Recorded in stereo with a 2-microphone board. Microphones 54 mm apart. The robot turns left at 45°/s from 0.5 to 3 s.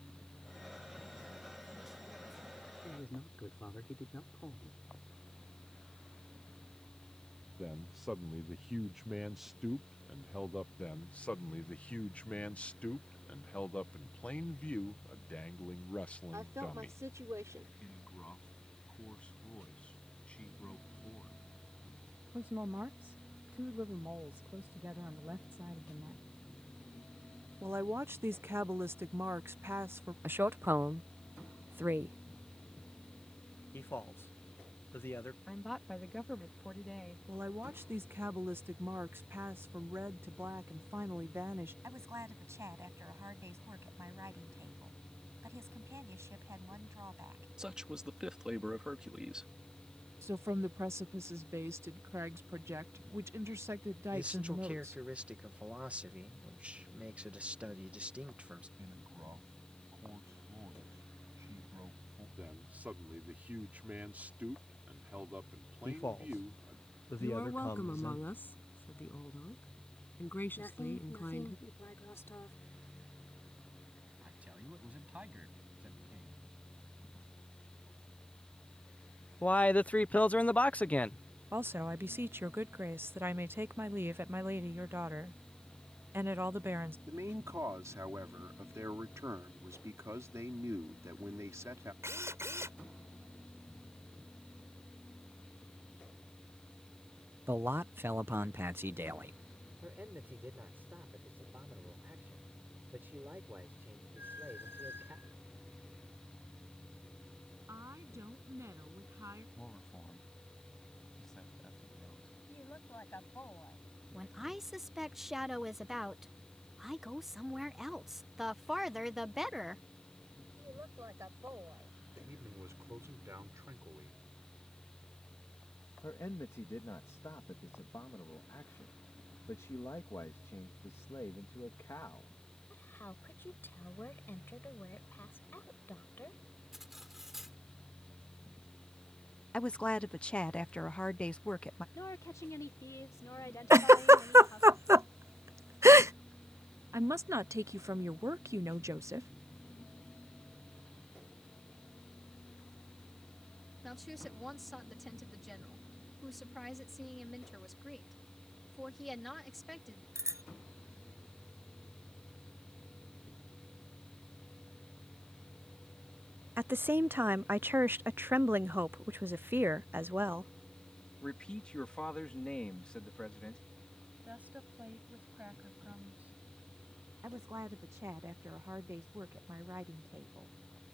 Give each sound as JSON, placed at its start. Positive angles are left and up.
{"t": 2.8, "sound": "a man speaking", "side_deg": 30}
{"t": 7.6, "sound": "a man speaking", "side_deg": -5}
{"t": 10.8, "sound": "a man speaking", "side_deg": 25}
{"t": 16.3, "sound": "a woman speaking", "side_deg": -75}
{"t": 17.8, "sound": "a man speaking", "side_deg": 25}
{"t": 22.3, "sound": "a woman speaking", "side_deg": -40}
{"t": 27.6, "sound": "a woman speaking", "side_deg": -55}
{"t": 30.2, "sound": "a woman speaking", "side_deg": -45}
{"t": 33.7, "sound": "a man speaking", "side_deg": 50}
{"t": 35.5, "sound": "a woman speaking", "side_deg": 0}
{"t": 37.3, "sound": "a woman speaking", "side_deg": -50}
{"t": 41.8, "sound": "a woman speaking", "side_deg": -65}
{"t": 47.6, "sound": "a man speaking", "side_deg": -15}
{"t": 50.2, "sound": "a woman speaking", "side_deg": -65}
{"t": 54.1, "sound": "a man speaking", "side_deg": -25}
{"t": 58.8, "sound": "a man speaking", "side_deg": -75}
{"t": 62.4, "sound": "a man speaking", "side_deg": -30}
{"t": 65.8, "sound": "a man speaking", "side_deg": 65}
{"t": 67.2, "sound": "a woman speaking", "side_deg": 40}
{"t": 70.6, "sound": "a woman speaking", "side_deg": 60}
{"t": 74.2, "sound": "a man speaking", "side_deg": -30}
{"t": 79.4, "sound": "a man speaking", "side_deg": 30}
{"t": 81.5, "sound": "a woman speaking", "side_deg": -50}
{"t": 87.1, "sound": "a man speaking", "side_deg": -75}
{"t": 92.0, "sound": "a drill", "side_deg": -65}
{"t": 97.5, "sound": "a man speaking", "side_deg": -50}
{"t": 99.8, "sound": "a man speaking", "side_deg": -40}
{"t": 104.2, "sound": "a squeak", "side_deg": -55}
{"t": 107.7, "sound": "a woman speaking", "side_deg": -70}
{"t": 109.6, "sound": "a man speaking", "side_deg": 10}
{"t": 112.5, "sound": "a woman speaking", "side_deg": 45}
{"t": 114.1, "sound": "a woman speaking", "side_deg": -5}
{"t": 120.6, "sound": "a woman speaking", "side_deg": -75}
{"t": 122.1, "sound": "a man speaking", "side_deg": -70}
{"t": 126.0, "sound": "a man speaking", "side_deg": 85}
{"t": 132.7, "sound": "a woman speaking", "side_deg": 45}
{"t": 136.7, "sound": "cutlery clinking", "side_deg": -5}
{"t": 139.5, "sound": "a woman speaking", "side_deg": 25}
{"t": 141.9, "sound": "a woman speaking", "side_deg": 85}
{"t": 143.7, "sound": "a giggle", "side_deg": -70}
{"t": 146.9, "sound": "a woman speaking", "side_deg": -85}
{"t": 153.8, "sound": "a woman speaking", "side_deg": 0}
{"t": 160.2, "sound": "a bicycle bell", "side_deg": -85}
{"t": 166.6, "sound": "a woman speaking", "side_deg": -45}
{"t": 171.2, "sound": "a man speaking", "side_deg": 20}
{"t": 174.2, "sound": "a woman speaking", "side_deg": -30}
{"t": 177.2, "sound": "a woman speaking", "side_deg": -75}